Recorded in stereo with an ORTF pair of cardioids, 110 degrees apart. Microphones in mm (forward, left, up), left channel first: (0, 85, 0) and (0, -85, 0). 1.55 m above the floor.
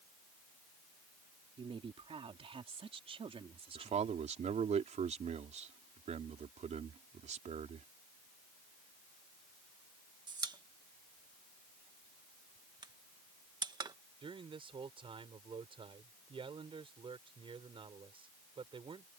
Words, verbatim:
You may be proud to have such children, Missus Your father was never late for his meals, the grandmother put in with asperity. During this whole time of low tide, the islanders lurked near the Nautilus, but they weren't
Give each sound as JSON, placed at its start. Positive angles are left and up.
{"t": 1.6, "sound": "a woman speaking", "azimuth_deg": -35}
{"t": 3.8, "sound": "a man speaking", "azimuth_deg": -45}
{"t": 10.3, "sound": "a pop", "azimuth_deg": -25}
{"t": 14.2, "sound": "a man speaking", "azimuth_deg": -30}